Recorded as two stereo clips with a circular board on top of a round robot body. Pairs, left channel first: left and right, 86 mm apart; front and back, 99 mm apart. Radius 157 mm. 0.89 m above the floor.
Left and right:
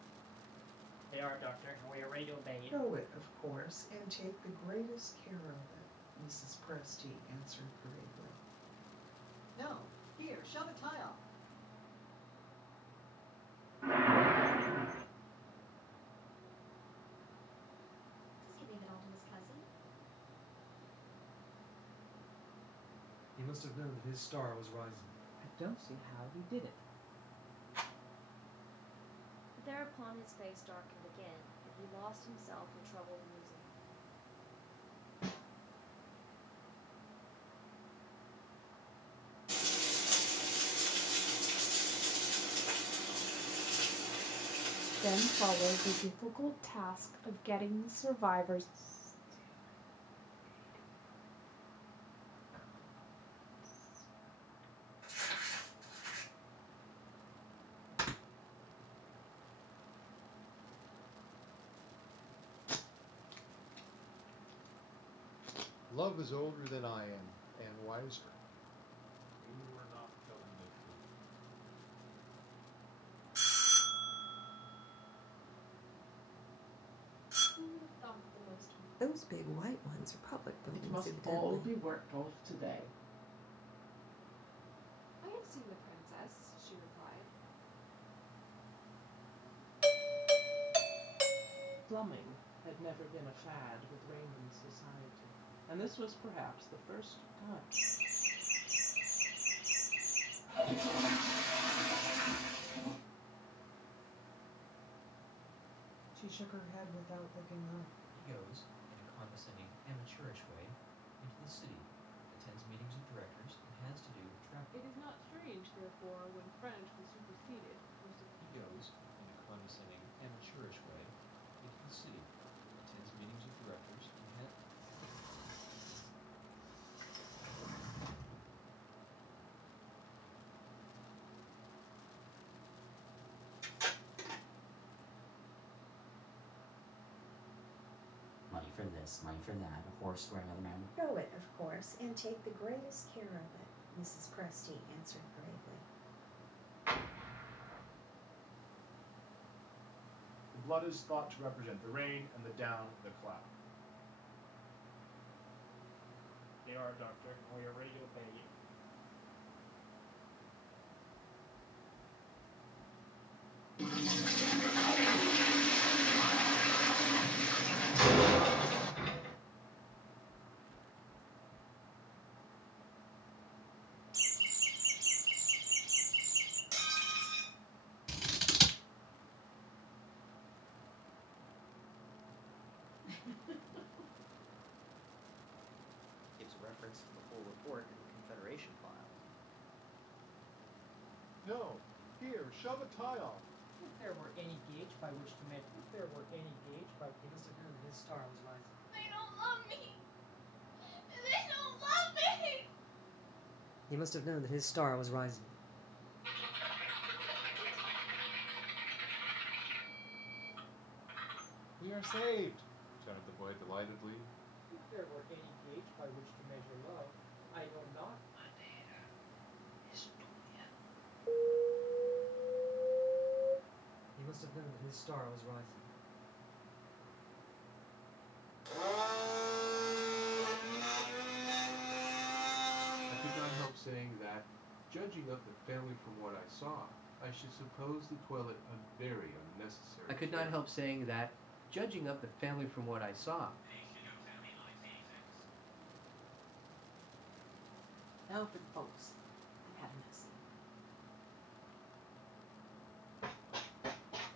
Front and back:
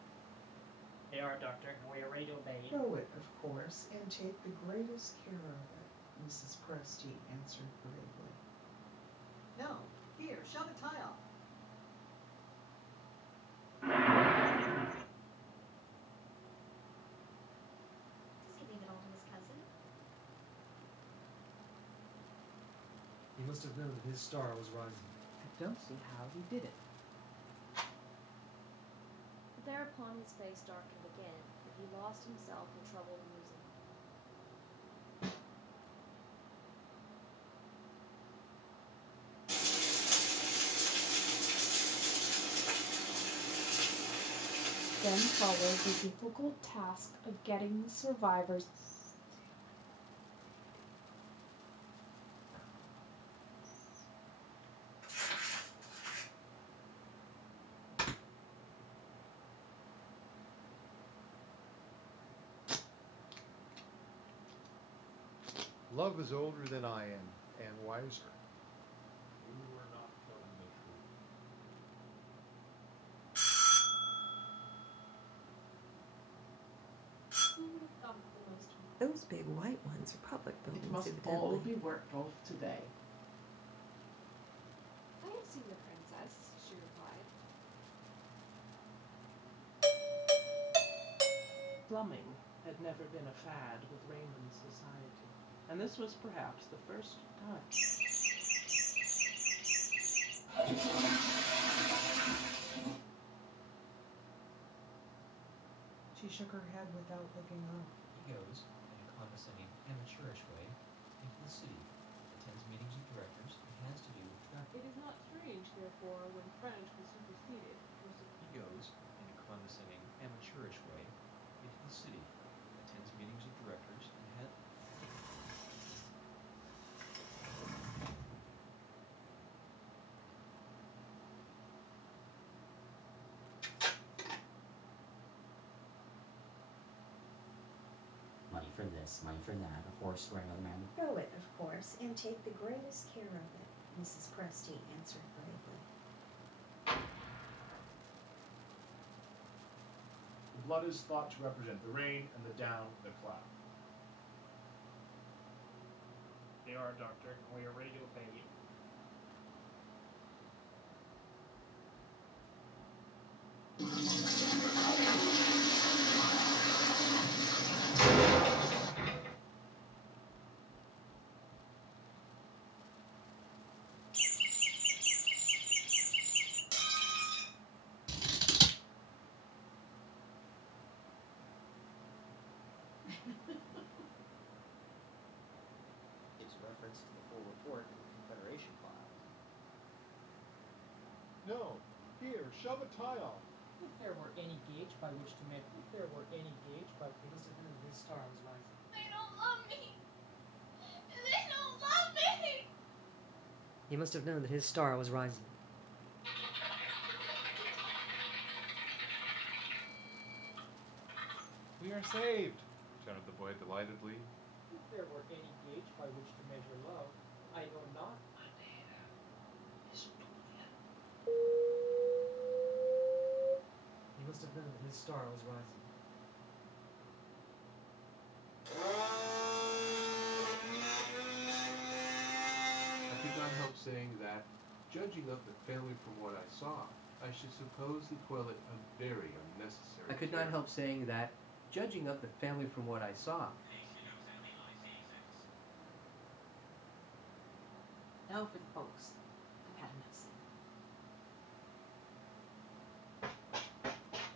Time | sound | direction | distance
1.1 | a man speaking | 90° left | 0.9 m
2.7 | a woman speaking | 15° right | 1.7 m
9.6 | a man speaking | 60° left | 0.8 m
13.8 | a whoosh | 110° right | 0.7 m
18.4 | a woman speaking | 60° right | 1.6 m
23.4 | a man speaking | 5° left | 1.8 m
25.4 | a man speaking | 85° right | 0.5 m
27.7 | a rattle | 35° right | 1.1 m
29.6 | a woman speaking | 175° right | 0.6 m
35.2 | a snare drum | 25° left | 1.1 m
39.5 | frying | 85° right | 1.0 m
45.0 | a woman speaking | 20° left | 0.7 m
48.7 | whispering | straight ahead | 2.0 m
55.0 | crumpling | 65° right | 0.9 m
58.0 | snoring | 40° right | 1.7 m
62.7 | tape being pulled | 120° left | 0.6 m
65.9 | a man speaking | 110° left | 0.5 m
69.4 | a man speaking | straight ahead | 1.8 m
73.3 | a bell | 65° right | 1.1 m
77.6 | a woman speaking | 25° left | 1.5 m
79.0 | a woman speaking | 120° left | 0.6 m
80.7 | a woman speaking | 70° right | 1.2 m
85.2 | a woman speaking | 55° right | 1.5 m
89.8 | a doorbell | 155° right | 1.0 m
91.9 | a woman speaking | 100° right | 0.6 m
97.7 | laughter | 70° left | 0.9 m
100.5 | a toilet flushing | 155° right | 0.7 m
106.2 | a woman speaking | 100° left | 0.8 m
108.1 | a man speaking | 15° right | 1.6 m
114.7 | a woman speaking | 145° right | 0.8 m
118.4 | a man speaking | 80° left | 0.8 m
124.6 | a sliding door | 70° left | 1.0 m
133.6 | tape being pulled | 35° right | 1.4 m
138.5 | a man speaking | 5° left | 1.9 m
141.0 | a woman speaking | 35° right | 1.5 m
146.9 | an explosion | 25° right | 0.6 m
150.5 | a man speaking | 25° right | 1.3 m
156.7 | a man speaking | 75° left | 1.4 m
161.1 | footsteps | straight ahead | 1.9 m
163.8 | a toilet flushing | 15° left | 0.5 m
167.9 | a door slam | 5° right | 1.8 m
169.9 | footsteps | 35° right | 1.5 m
174.1 | laughter | 75° right | 0.5 m
176.7 | dishes clattering | 145° right | 0.7 m
178.1 | scissors | straight behind | 0.9 m
183.0 | a giggle | 115° left | 0.5 m
186.4 | a man speaking | 10° right | 0.7 m
191.4 | a man speaking | 10° right | 1.2 m
193.8 | a woman speaking | 170° left | 0.7 m
195.7 | a woman speaking | 150° left | 0.5 m
197.2 | a man speaking | 15° left | 1.4 m
198.9 | crying | 140° left | 0.6 m
203.9 | a man speaking | 105° left | 0.5 m
206.2 | typing on a keyboard | 25° right | 1.0 m
211.8 | a man speaking | 105° left | 0.6 m
214.7 | a woman speaking | 50° right | 1.3 m
218.3 | whispering | 10° left | 1.5 m
221.3 | an alarm | 110° left | 1.0 m
224.2 | a man speaking | 65° right | 1.6 m
228.7 | a blender | 5° left | 0.6 m
233.1 | a man speaking | 70° right | 1.0 m
240.1 | a man speaking | 35° right | 0.7 m
243.6 | whispering | 30° left | 1.2 m
248.3 | a woman speaking | 50° right | 1.7 m
253.2 | running footsteps | 50° left | 1.4 m